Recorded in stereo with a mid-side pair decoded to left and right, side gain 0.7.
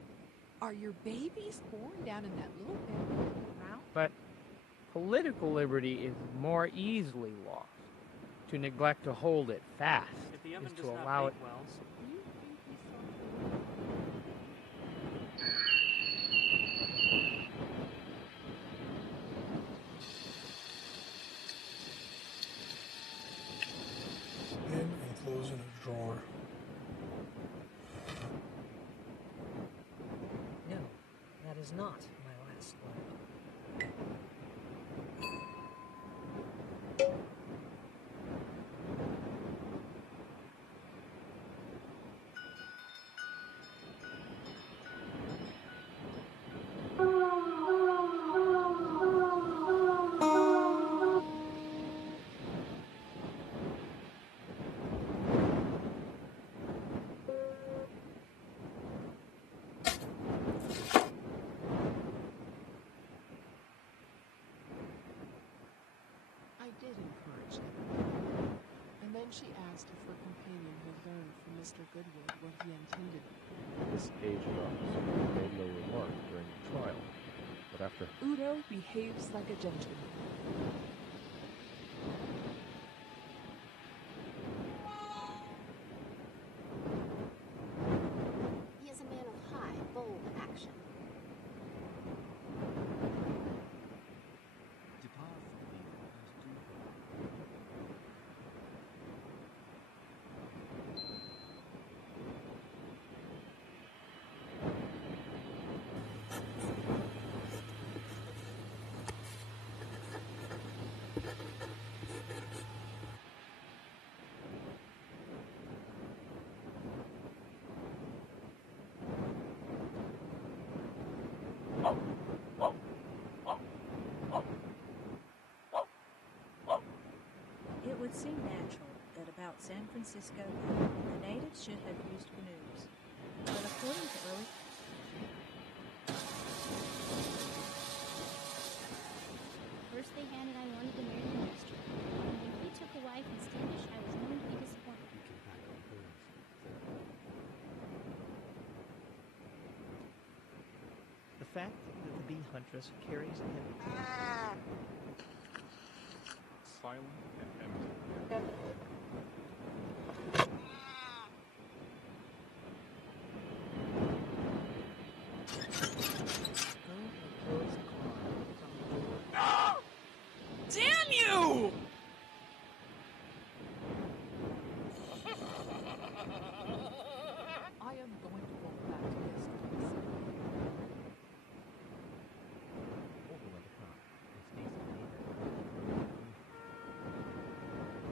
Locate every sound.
0.6 s a woman speaking: 50° right; by 3.9 s 20° left
4.0 s a man speaking: 35° left
10.3 s a man speaking: 45° left
11.9 s a woman speaking: 65° left
15.4 s a bird: 45° right
20.0 s frying: 40° left
24.7 s a drawer: 10° left
30.6 s a man speaking: 50° left
33.8 s tapping: 60° right
35.2 s a bell: 60° left
37.0 s a cowbell: 65° left
42.4 s a doorbell: 50° left
47.0 s an alarm: 35° right
50.2 s a guitar: 15° left
54.9 s a thud: 35° left
57.3 s a piano: 55° left
59.9 s chopping: 60° left
66.6 s a woman speaking: 70° right
72.3 s knocking: 45° left
73.9 s a man speaking: 40° right
78.2 s a woman speaking: 45° right
84.7 s a squeak: 15° left
88.8 s a woman speaking: 5° left
95.0 s a man speaking: 65° left
101.0 s a chime: 40° left
106.0 s writing: 5° left
121.8 s a dog barking: 25° left
127.8 s a woman speaking: 10° left
133.5 s sawing: 55° right
139.9 s a woman speaking: 50° right
145.1 s a man speaking: 50° left
151.4 s a man speaking: 20° left
153.8 s a cat meowing: 45° left
155.2 s chewing: 55° left
156.7 s a man speaking: 30° left
158.3 s a drawer: 5° right
160.6 s a cat meowing: 40° left
165.5 s a squeak: 55° left
166.8 s a woman speaking: 25° left
169.3 s a scream: 65° left
170.7 s a shout: 30° right
174.9 s laughter: 40° left
177.8 s a woman speaking: 40° left
183.3 s a man speaking: 25° left
186.5 s a flute: 55° left